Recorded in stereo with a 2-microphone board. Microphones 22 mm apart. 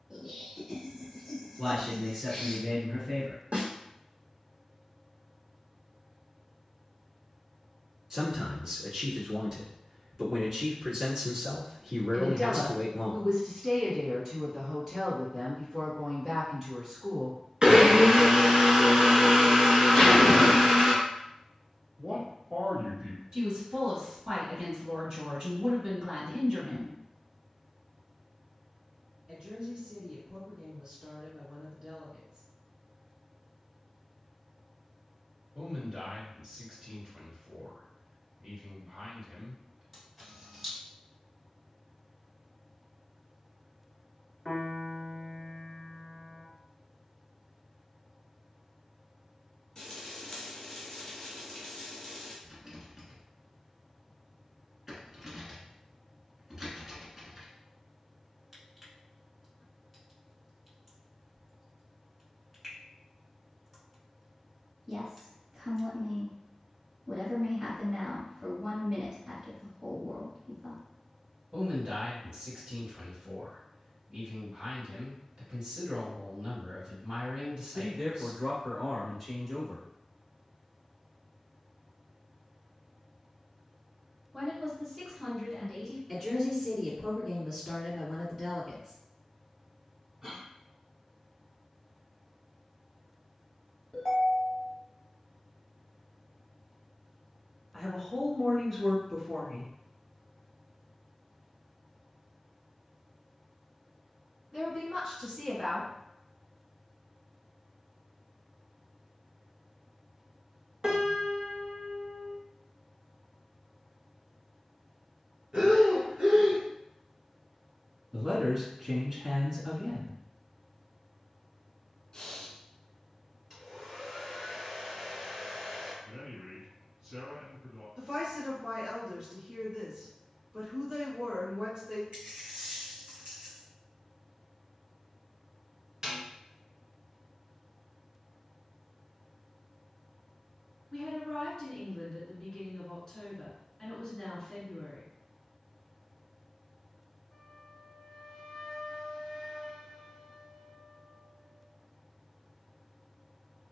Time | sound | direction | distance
0.1 | laughter | 25° right (ahead or behind) | 1.2 m
1.6 | a man speaking | 10° right (ahead or behind) | 1.4 m
3.5 | a snare drum | 70° right (ahead or behind) | 1.0 m
8.1 | a man speaking | 25° right (ahead or behind) | 1.3 m
12.1 | a woman speaking | 15° right (ahead or behind) | 1.7 m
17.6 | a blender | 40° right (ahead or behind) | 0.7 m
19.9 | a zipper | 35° left (ahead or behind) | 0.8 m
22.0 | a man speaking | 35° right (ahead or behind) | 1.4 m
23.3 | a woman speaking | 40° right (ahead or behind) | 1.7 m
29.3 | a woman speaking | 40° right (ahead or behind) | 1.3 m
35.5 | a man speaking | 30° right (ahead or behind) | 1.7 m
39.9 | a camera shutter | 5° right (ahead or behind) | 1.1 m
44.5 | a piano | 5° left (ahead or behind) | 0.7 m
49.8 | frying | 25° left (ahead or behind) | 1.1 m
52.4 | a rattle | 10° right (ahead or behind) | 0.8 m
58.5 | crushing | 10° right (ahead or behind) | 0.8 m
64.9 | a woman speaking | 25° right (ahead or behind) | 1.4 m
71.5 | a man speaking | 40° right (ahead or behind) | 1.7 m
77.8 | a man speaking | 5° right (ahead or behind) | 1.1 m
84.3 | a woman speaking | 10° right (ahead or behind) | 1.1 m
86.1 | a woman speaking | 20° right (ahead or behind) | 2.0 m
90.2 | a cough | 35° right (ahead or behind) | 1.7 m
93.9 | a ringtone | 35° left (ahead or behind) | 1.0 m
97.7 | a woman speaking | 5° left (ahead or behind) | 1.1 m
104.5 | a woman speaking | 20° right (ahead or behind) | 1.5 m
110.8 | a piano | 35° right (ahead or behind) | 0.6 m
115.5 | breathing | 45° right (ahead or behind) | 1.3 m
118.1 | a man speaking | 25° right (ahead or behind) | 1.4 m
122.1 | breathing | 30° left (ahead or behind) | 0.7 m
123.5 | a hair dryer | 25° right (ahead or behind) | 1.7 m
126.0 | a man speaking | 40° right (ahead or behind) | 1.8 m
128.0 | a woman speaking | 35° right (ahead or behind) | 1.4 m
132.1 | a dropped coin | 50° right (ahead or behind) | 1.5 m
136.0 | a snare drum | 30° right (ahead or behind) | 1.9 m
140.9 | a woman speaking | 25° left (ahead or behind) | 1.2 m
147.3 | a flute | 25° left (ahead or behind) | 1.3 m